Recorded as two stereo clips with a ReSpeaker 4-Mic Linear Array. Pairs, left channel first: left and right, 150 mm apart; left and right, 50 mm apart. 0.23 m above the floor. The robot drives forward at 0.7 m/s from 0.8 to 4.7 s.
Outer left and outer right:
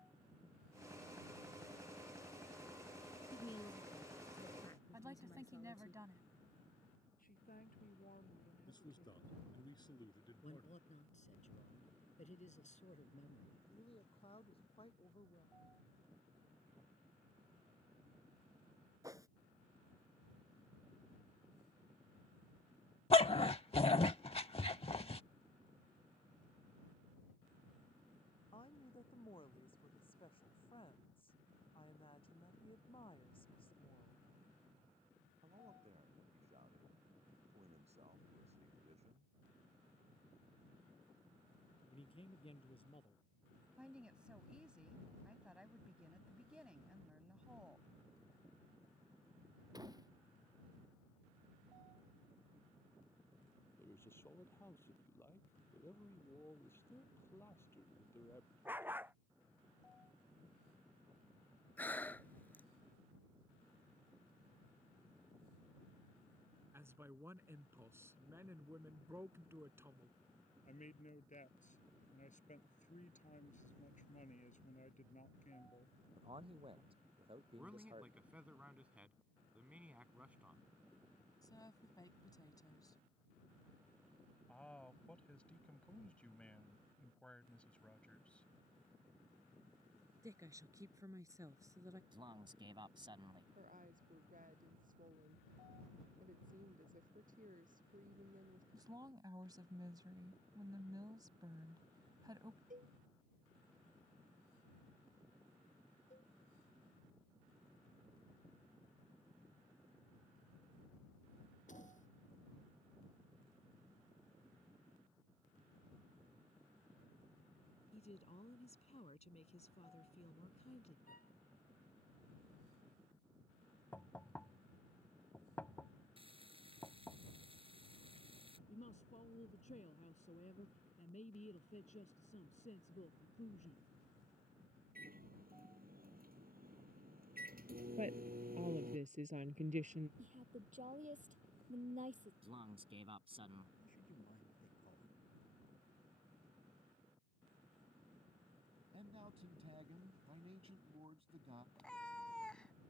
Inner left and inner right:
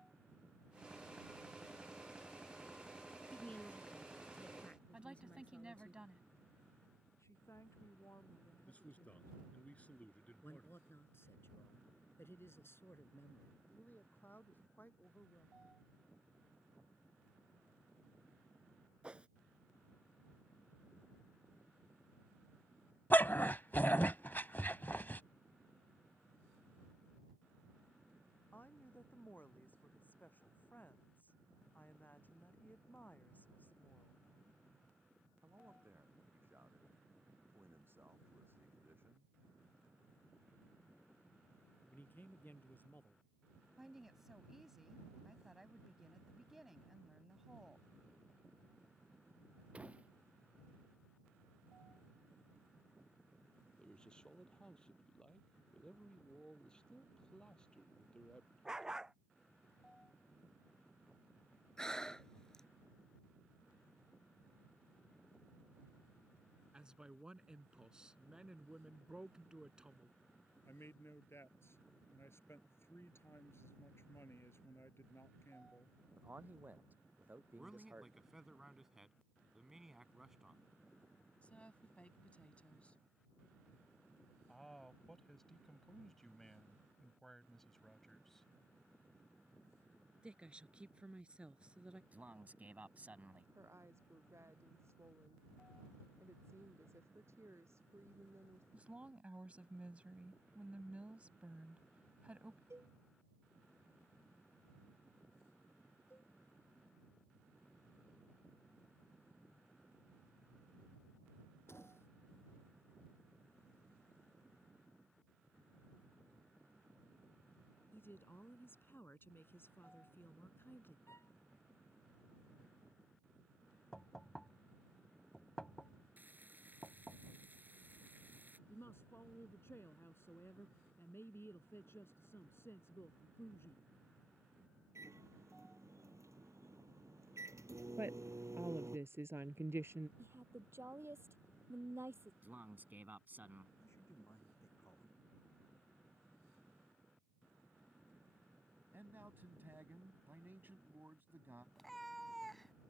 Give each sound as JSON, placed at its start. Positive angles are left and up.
{"t": 3.3, "sound": "a woman speaking", "side_deg": 30}
{"t": 4.9, "sound": "a woman speaking", "side_deg": -20}
{"t": 7.2, "sound": "a woman speaking", "side_deg": 70}
{"t": 8.7, "sound": "a man speaking", "side_deg": 30}
{"t": 10.4, "sound": "a man speaking", "side_deg": 55}
{"t": 13.7, "sound": "a woman speaking", "side_deg": 40}
{"t": 19.0, "sound": "a whoosh", "side_deg": -25}
{"t": 23.1, "sound": "a dog barking", "side_deg": 40}
{"t": 28.5, "sound": "a woman speaking", "side_deg": 35}
{"t": 35.4, "sound": "a man speaking", "side_deg": -45}
{"t": 41.9, "sound": "a man speaking", "side_deg": 40}
{"t": 43.8, "sound": "a woman speaking", "side_deg": -5}
{"t": 49.7, "sound": "a door slam", "side_deg": -25}
{"t": 53.8, "sound": "a man speaking", "side_deg": 15}
{"t": 58.6, "sound": "a dog barking", "side_deg": -15}
{"t": 61.8, "sound": "breathing", "side_deg": 15}
{"t": 66.7, "sound": "a man speaking", "side_deg": -15}
{"t": 70.7, "sound": "a man speaking", "side_deg": 55}
{"t": 76.2, "sound": "a man speaking", "side_deg": -35}
{"t": 77.5, "sound": "a man speaking", "side_deg": -10}
{"t": 81.4, "sound": "a woman speaking", "side_deg": 25}
{"t": 84.5, "sound": "a man speaking", "side_deg": 10}
{"t": 90.2, "sound": "a woman speaking", "side_deg": -20}
{"t": 92.1, "sound": "a man speaking", "side_deg": -30}
{"t": 93.5, "sound": "a woman speaking", "side_deg": -65}
{"t": 98.7, "sound": "a woman speaking", "side_deg": -25}
{"t": 102.7, "sound": "a cowbell", "side_deg": -60}
{"t": 106.1, "sound": "a cowbell", "side_deg": 50}
{"t": 111.7, "sound": "a door slam", "side_deg": 55}
{"t": 117.9, "sound": "a woman speaking", "side_deg": 45}
{"t": 121.1, "sound": "a violin", "side_deg": 70}
{"t": 123.9, "sound": "knocking", "side_deg": 10}
{"t": 126.2, "sound": "frying", "side_deg": -40}
{"t": 128.7, "sound": "a woman speaking", "side_deg": 55}
{"t": 134.9, "sound": "a microwave", "side_deg": -80}
{"t": 138.0, "sound": "a woman speaking", "side_deg": -55}
{"t": 140.2, "sound": "a woman speaking", "side_deg": -55}
{"t": 142.4, "sound": "a man speaking", "side_deg": -40}
{"t": 143.8, "sound": "a man speaking", "side_deg": 60}
{"t": 148.9, "sound": "a man speaking", "side_deg": -45}
{"t": 151.8, "sound": "a cat meowing", "side_deg": 5}